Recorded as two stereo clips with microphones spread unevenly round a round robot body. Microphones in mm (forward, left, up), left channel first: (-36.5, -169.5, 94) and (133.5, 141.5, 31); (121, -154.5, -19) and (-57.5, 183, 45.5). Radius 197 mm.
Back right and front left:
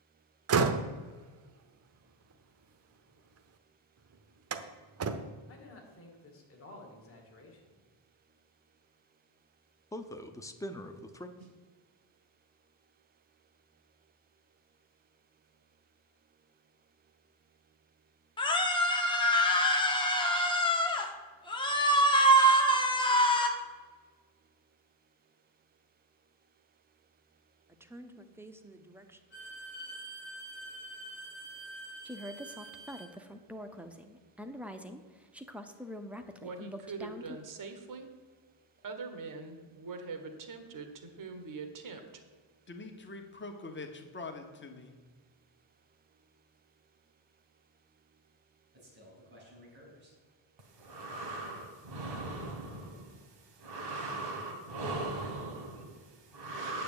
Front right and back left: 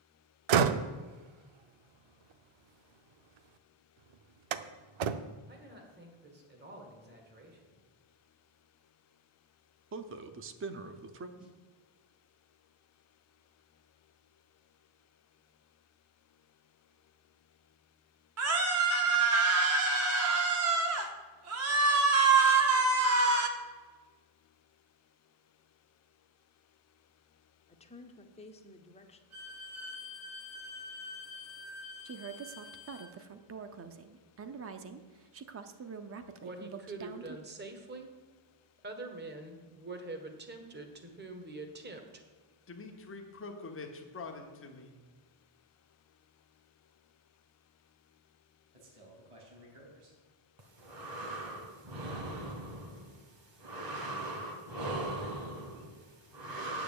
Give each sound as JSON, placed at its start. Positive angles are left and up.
{"t": 0.5, "sound": "a door slam", "azimuth_deg": 105, "distance_m": 0.7}
{"t": 5.5, "sound": "a man speaking", "azimuth_deg": -175, "distance_m": 2.0}
{"t": 9.9, "sound": "a man speaking", "azimuth_deg": 150, "distance_m": 0.7}
{"t": 11.4, "sound": "a snare drum", "azimuth_deg": 30, "distance_m": 1.6}
{"t": 18.4, "sound": "a scream", "azimuth_deg": 160, "distance_m": 1.4}
{"t": 27.7, "sound": "a woman speaking", "azimuth_deg": -10, "distance_m": 1.0}
{"t": 29.3, "sound": "a violin", "azimuth_deg": 175, "distance_m": 6.0}
{"t": 32.0, "sound": "a woman speaking", "azimuth_deg": 115, "distance_m": 0.7}
{"t": 36.4, "sound": "a woman speaking", "azimuth_deg": 50, "distance_m": 1.5}
{"t": 42.7, "sound": "a man speaking", "azimuth_deg": -60, "distance_m": 1.4}
{"t": 48.7, "sound": "a man speaking", "azimuth_deg": 120, "distance_m": 5.0}
{"t": 50.6, "sound": "breathing", "azimuth_deg": 80, "distance_m": 2.0}